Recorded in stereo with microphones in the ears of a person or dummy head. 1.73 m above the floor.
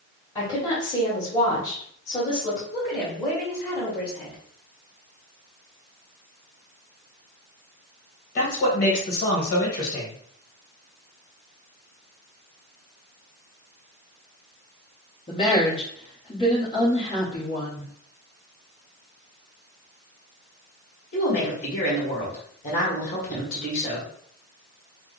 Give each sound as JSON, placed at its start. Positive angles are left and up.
{"t": 0.3, "sound": "a woman speaking", "side_deg": 15, "distance_m": 2.0}
{"t": 2.7, "sound": "a woman speaking", "side_deg": 15, "distance_m": 1.9}
{"t": 8.3, "sound": "a man speaking", "side_deg": 50, "distance_m": 1.7}
{"t": 15.3, "sound": "a woman speaking", "side_deg": 30, "distance_m": 1.4}
{"t": 21.1, "sound": "a woman speaking", "side_deg": 40, "distance_m": 1.7}